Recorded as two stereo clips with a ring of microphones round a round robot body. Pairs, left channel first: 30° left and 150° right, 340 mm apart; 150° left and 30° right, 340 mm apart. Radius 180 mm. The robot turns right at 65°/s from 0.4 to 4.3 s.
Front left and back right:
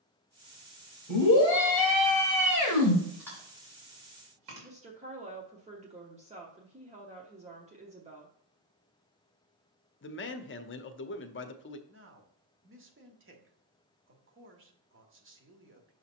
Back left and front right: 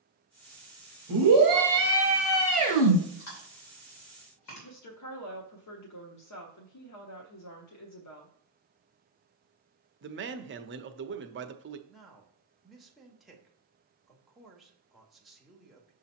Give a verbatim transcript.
Mister Carlyle preferred to go himself, and he held out his arm to Isabel. The manhandling of the women by the police. Now, Miss Van Tyck, of course, Aunt Cecilia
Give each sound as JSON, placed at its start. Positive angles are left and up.
{"t": 1.1, "sound": "a scream", "azimuth_deg": -35, "distance_m": 3.0}
{"t": 3.2, "sound": "chewing", "azimuth_deg": 110, "distance_m": 2.5}
{"t": 4.6, "sound": "a woman speaking", "azimuth_deg": 145, "distance_m": 1.0}
{"t": 10.0, "sound": "a man speaking", "azimuth_deg": 0, "distance_m": 0.8}
{"t": 11.9, "sound": "a man speaking", "azimuth_deg": -120, "distance_m": 1.4}